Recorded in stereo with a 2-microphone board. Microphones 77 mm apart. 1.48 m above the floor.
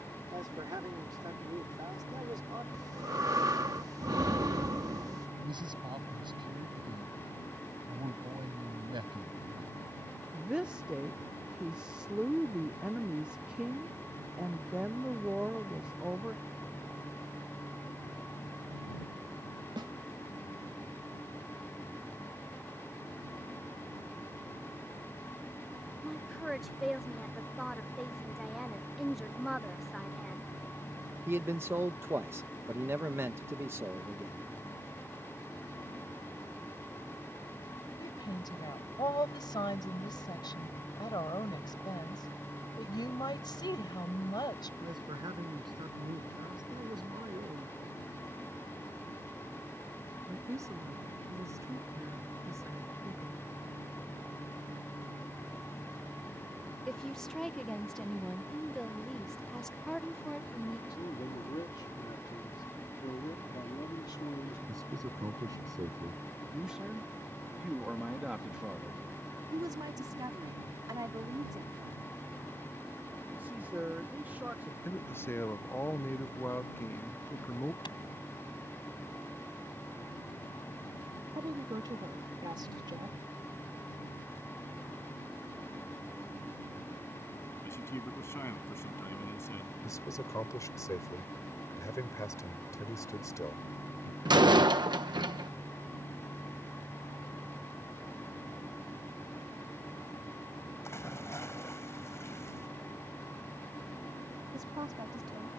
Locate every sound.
0.3 s a man speaking: 60° right (ahead or behind)
2.7 s breathing: 55° right (ahead or behind)
5.4 s a man speaking: 85° right
10.3 s a woman speaking: 15° right (ahead or behind)
19.8 s a snare drum: 80° right
26.0 s a woman speaking: centre (ahead or behind)
31.3 s a man speaking: 30° right (ahead or behind)
38.0 s a woman speaking: 65° left (ahead or behind)
44.8 s a man speaking: 70° right (ahead or behind)
50.3 s a woman speaking: 40° right (ahead or behind)
56.9 s a woman speaking: 10° left (ahead or behind)
60.9 s a man speaking: 65° left (ahead or behind)
64.7 s a man speaking: 50° right (ahead or behind)
66.5 s a man speaking: 10° right (ahead or behind)
69.5 s a woman speaking: 60° right (ahead or behind)
73.3 s a man speaking: 20° right (ahead or behind)
74.8 s a man speaking: 30° left (ahead or behind)
77.8 s a clap: 85° left
81.3 s a woman speaking: 70° right (ahead or behind)
87.6 s a man speaking: 35° left (ahead or behind)
89.8 s a man speaking: 40° left (ahead or behind)
94.2 s a door slam: 70° right (ahead or behind)
100.8 s a splash: 35° left (ahead or behind)
104.5 s a woman speaking: 70° right (ahead or behind)